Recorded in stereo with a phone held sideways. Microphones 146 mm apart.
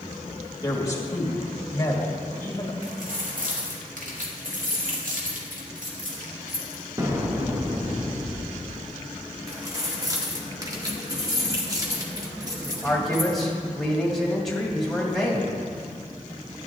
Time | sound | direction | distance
0.6 | a man speaking | 20° left (ahead or behind) | 2 m
2.8 | keys jangling | 65° right (ahead or behind) | 2 m
7.0 | an explosion | 25° right (ahead or behind) | 1.4 m
9.5 | keys jangling | 25° right (ahead or behind) | 1.6 m
12.8 | a man speaking | centre (ahead or behind) | 2 m